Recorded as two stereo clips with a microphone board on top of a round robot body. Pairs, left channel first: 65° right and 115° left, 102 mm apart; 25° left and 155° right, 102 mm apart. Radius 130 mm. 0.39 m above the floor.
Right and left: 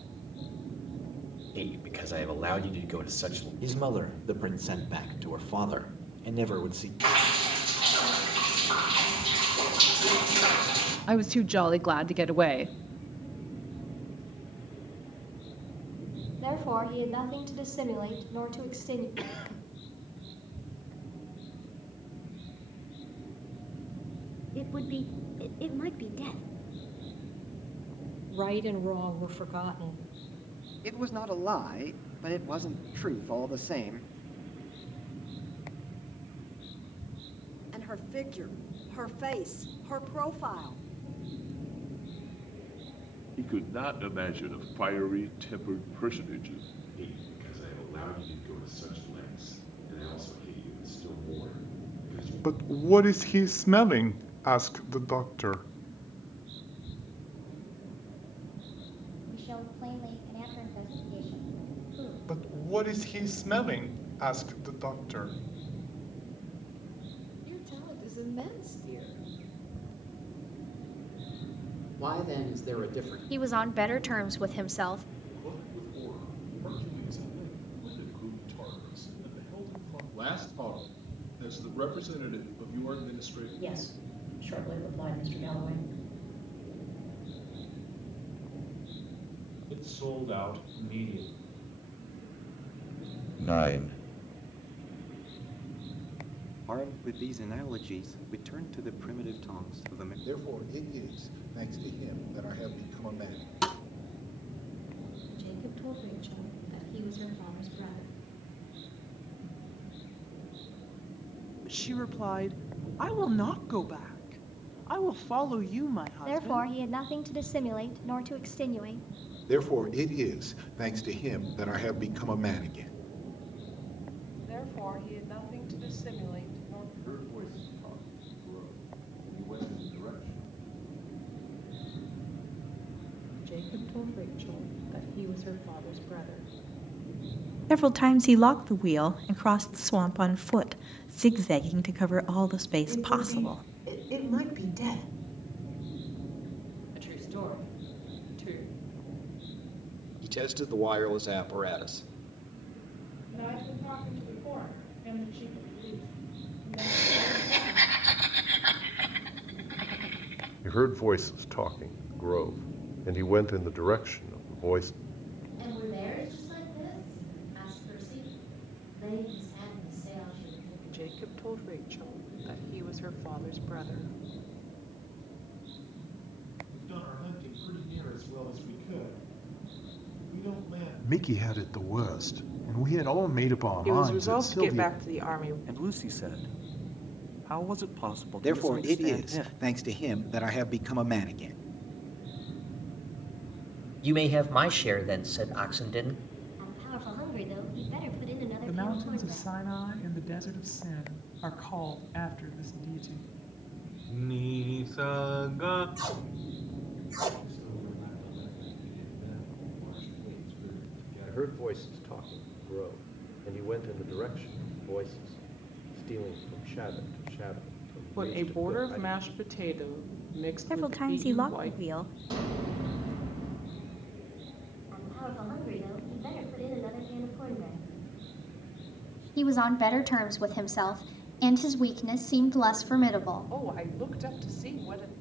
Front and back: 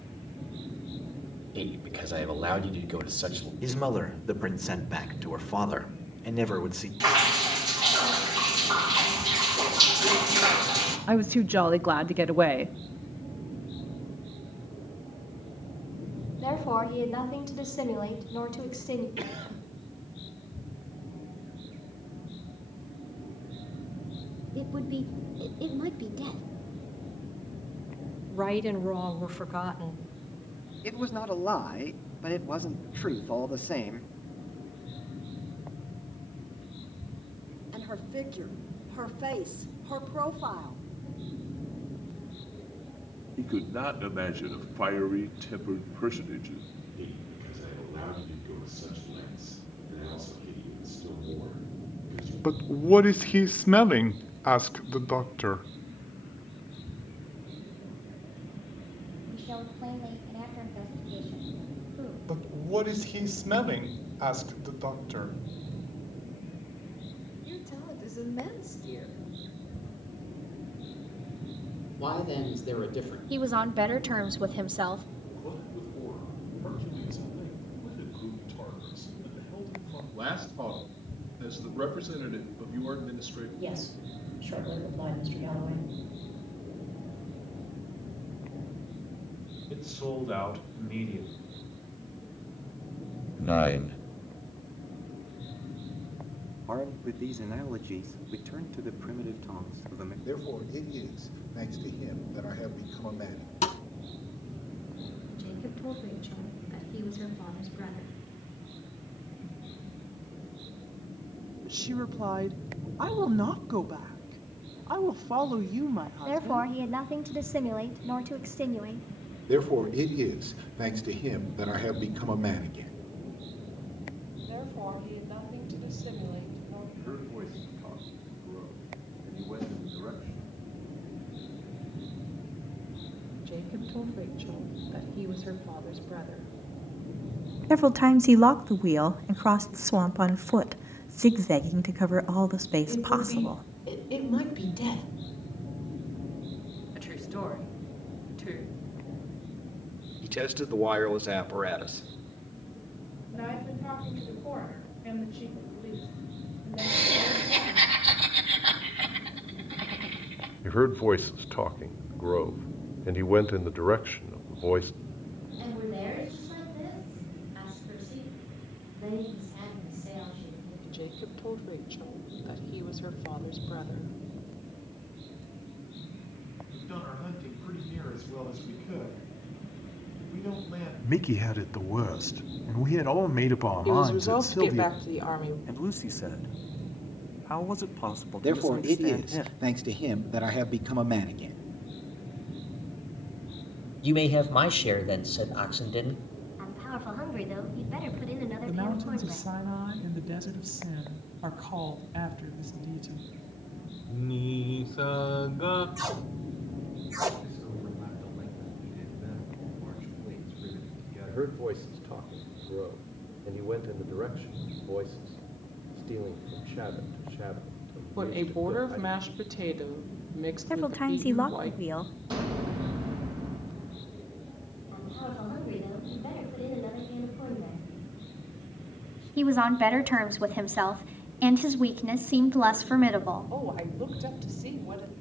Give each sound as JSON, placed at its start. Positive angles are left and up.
{"t": 1.6, "sound": "a man speaking", "azimuth_deg": 170, "distance_m": 3.0}
{"t": 3.6, "sound": "a man speaking", "azimuth_deg": 110, "distance_m": 2.0}
{"t": 7.0, "sound": "dripping", "azimuth_deg": 150, "distance_m": 3.0}
{"t": 11.1, "sound": "a woman speaking", "azimuth_deg": 180, "distance_m": 0.8}
{"t": 16.4, "sound": "a woman speaking", "azimuth_deg": 75, "distance_m": 4.5}
{"t": 19.2, "sound": "a cough", "azimuth_deg": -155, "distance_m": 4.0}
{"t": 24.6, "sound": "a woman speaking", "azimuth_deg": -135, "distance_m": 1.3}
{"t": 28.3, "sound": "a woman speaking", "azimuth_deg": 115, "distance_m": 1.9}
{"t": 30.8, "sound": "a man speaking", "azimuth_deg": 70, "distance_m": 1.2}
{"t": 37.7, "sound": "a woman speaking", "azimuth_deg": -170, "distance_m": 1.8}
{"t": 43.4, "sound": "a man speaking", "azimuth_deg": 175, "distance_m": 1.4}
{"t": 47.0, "sound": "a man speaking", "azimuth_deg": -165, "distance_m": 5.0}
{"t": 52.4, "sound": "a man speaking", "azimuth_deg": -35, "distance_m": 0.8}
{"t": 59.3, "sound": "a woman speaking", "azimuth_deg": 160, "distance_m": 3.0}
{"t": 62.3, "sound": "a man speaking", "azimuth_deg": -150, "distance_m": 3.0}
{"t": 67.5, "sound": "a woman speaking", "azimuth_deg": 85, "distance_m": 2.5}
{"t": 72.0, "sound": "a woman speaking", "azimuth_deg": 60, "distance_m": 6.0}
{"t": 73.3, "sound": "a woman speaking", "azimuth_deg": -160, "distance_m": 1.1}
{"t": 75.3, "sound": "a man speaking", "azimuth_deg": 80, "distance_m": 8.5}
{"t": 80.1, "sound": "a man speaking", "azimuth_deg": 160, "distance_m": 5.0}
{"t": 83.6, "sound": "a woman speaking", "azimuth_deg": 180, "distance_m": 9.5}
{"t": 89.7, "sound": "a man speaking", "azimuth_deg": 115, "distance_m": 4.0}
{"t": 93.4, "sound": "a man speaking", "azimuth_deg": -25, "distance_m": 1.2}
{"t": 96.7, "sound": "a man speaking", "azimuth_deg": -170, "distance_m": 1.2}
{"t": 100.2, "sound": "a man speaking", "azimuth_deg": 75, "distance_m": 3.0}
{"t": 103.6, "sound": "a thud", "azimuth_deg": 20, "distance_m": 0.6}
{"t": 105.3, "sound": "a woman speaking", "azimuth_deg": 100, "distance_m": 7.5}
{"t": 111.7, "sound": "a woman speaking", "azimuth_deg": -150, "distance_m": 1.0}
{"t": 116.2, "sound": "a woman speaking", "azimuth_deg": -135, "distance_m": 1.1}
{"t": 119.5, "sound": "a man speaking", "azimuth_deg": -160, "distance_m": 2.0}
{"t": 124.5, "sound": "a woman speaking", "azimuth_deg": -150, "distance_m": 4.0}
{"t": 126.9, "sound": "a man speaking", "azimuth_deg": 155, "distance_m": 3.5}
{"t": 129.6, "sound": "a whoosh", "azimuth_deg": 110, "distance_m": 1.7}
{"t": 133.3, "sound": "a woman speaking", "azimuth_deg": 175, "distance_m": 2.5}
{"t": 137.7, "sound": "a woman speaking", "azimuth_deg": -170, "distance_m": 0.8}
{"t": 142.9, "sound": "a woman speaking", "azimuth_deg": 55, "distance_m": 4.0}
{"t": 146.9, "sound": "a woman speaking", "azimuth_deg": 110, "distance_m": 5.0}
{"t": 150.2, "sound": "a man speaking", "azimuth_deg": 130, "distance_m": 1.7}
{"t": 153.3, "sound": "a woman speaking", "azimuth_deg": 110, "distance_m": 8.5}
{"t": 156.8, "sound": "laughter", "azimuth_deg": 180, "distance_m": 3.5}
{"t": 160.6, "sound": "a man speaking", "azimuth_deg": -30, "distance_m": 0.9}
{"t": 165.6, "sound": "a woman speaking", "azimuth_deg": 170, "distance_m": 9.0}
{"t": 170.8, "sound": "a woman speaking", "azimuth_deg": 50, "distance_m": 1.8}
{"t": 176.7, "sound": "a man speaking", "azimuth_deg": 110, "distance_m": 4.0}
{"t": 181.0, "sound": "a man speaking", "azimuth_deg": -25, "distance_m": 1.1}
{"t": 183.8, "sound": "a woman speaking", "azimuth_deg": 40, "distance_m": 1.6}
{"t": 185.7, "sound": "a man speaking", "azimuth_deg": 65, "distance_m": 0.8}
{"t": 188.4, "sound": "a man speaking", "azimuth_deg": -155, "distance_m": 1.1}
{"t": 194.0, "sound": "a man speaking", "azimuth_deg": 30, "distance_m": 2.0}
{"t": 196.6, "sound": "a woman speaking", "azimuth_deg": 125, "distance_m": 4.0}
{"t": 198.7, "sound": "a woman speaking", "azimuth_deg": -140, "distance_m": 3.0}
{"t": 204.1, "sound": "singing", "azimuth_deg": 30, "distance_m": 1.6}
{"t": 206.0, "sound": "tape being pulled", "azimuth_deg": 155, "distance_m": 3.0}
{"t": 207.4, "sound": "a man speaking", "azimuth_deg": 135, "distance_m": 7.0}
{"t": 211.2, "sound": "a man speaking", "azimuth_deg": -150, "distance_m": 1.8}
{"t": 218.2, "sound": "a woman speaking", "azimuth_deg": 165, "distance_m": 1.6}
{"t": 220.7, "sound": "a woman speaking", "azimuth_deg": 70, "distance_m": 1.1}
{"t": 222.3, "sound": "an explosion", "azimuth_deg": 160, "distance_m": 8.5}
{"t": 224.9, "sound": "a woman speaking", "azimuth_deg": 45, "distance_m": 5.5}
{"t": 229.4, "sound": "a woman speaking", "azimuth_deg": -95, "distance_m": 1.2}
{"t": 233.5, "sound": "a woman speaking", "azimuth_deg": -160, "distance_m": 3.5}